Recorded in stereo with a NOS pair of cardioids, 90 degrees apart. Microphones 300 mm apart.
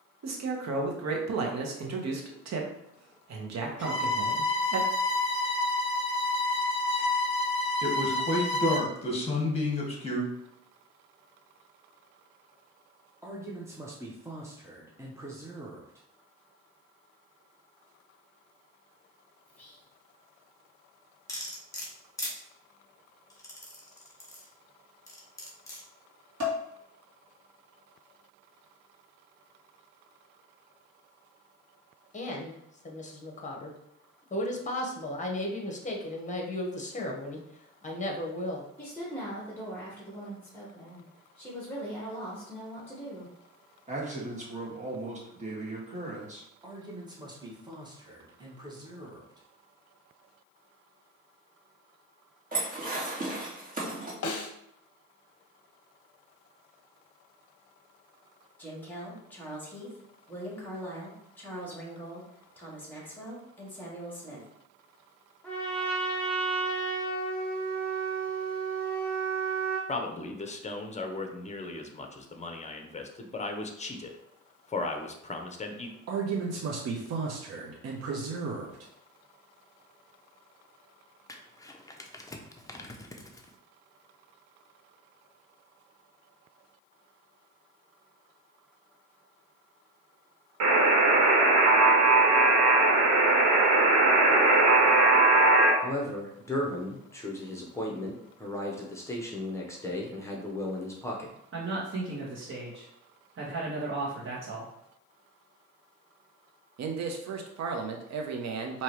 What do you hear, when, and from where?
0.2 s a man speaking: 60° right, 1.3 m
3.8 s a violin: 40° left, 1.4 m
7.8 s a man speaking: 20° left, 1.7 m
13.2 s a man speaking: 10° right, 0.8 m
19.4 s whispering: 5° left, 1.6 m
21.3 s cutlery clinking: 10° left, 1.6 m
26.4 s dishes clattering: 50° right, 1.7 m
32.1 s a woman speaking: 25° left, 1.2 m
38.8 s a woman speaking: 5° left, 1.4 m
43.9 s a man speaking: 25° right, 1.8 m
46.6 s a man speaking: 15° right, 1.8 m
52.5 s dishes clattering: 30° right, 1.9 m
54.2 s a snare drum: 50° left, 0.8 m
58.6 s a woman speaking: 5° left, 2.5 m
65.4 s a trumpet: 5° left, 1.4 m
69.9 s a man speaking: 25° left, 0.8 m
76.1 s a man speaking: 60° right, 0.9 m
81.3 s crumpling: 10° left, 0.5 m
90.6 s a buzzer: 65° right, 1.8 m
95.8 s a man speaking: 10° left, 0.9 m
101.5 s a man speaking: 40° right, 1.5 m
106.8 s a man speaking: 65° right, 0.7 m